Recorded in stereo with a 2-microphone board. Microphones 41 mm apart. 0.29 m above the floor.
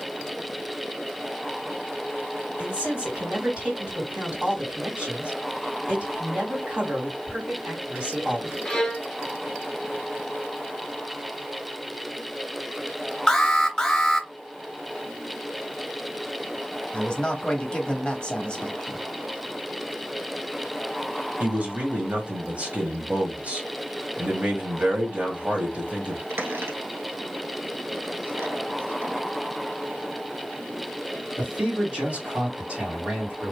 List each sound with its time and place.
2.6 s a man speaking: 25° right (ahead or behind), 2.5 m
8.7 s a violin: 15° left (ahead or behind), 0.7 m
13.3 s an alarm: 10° left (ahead or behind), 0.7 m
16.9 s a man speaking: 20° left (ahead or behind), 1.0 m
21.4 s a man speaking: 35° right (ahead or behind), 1.3 m
26.3 s a squeak: 80° right, 1.2 m
31.4 s a man speaking: 30° right (ahead or behind), 2.5 m